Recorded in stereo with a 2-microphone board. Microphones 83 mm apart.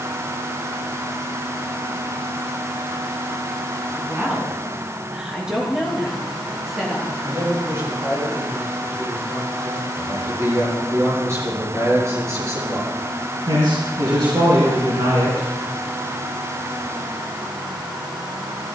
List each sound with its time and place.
4.0 s a woman speaking: 20° right (ahead or behind), 2.5 m; by 7.1 s 5° right (ahead or behind), 7 m
7.2 s a man speaking: 35° right (ahead or behind), 7.5 m
9.9 s a man speaking: 40° right (ahead or behind), 7.5 m
13.5 s a man speaking: 70° right (ahead or behind), 4.5 m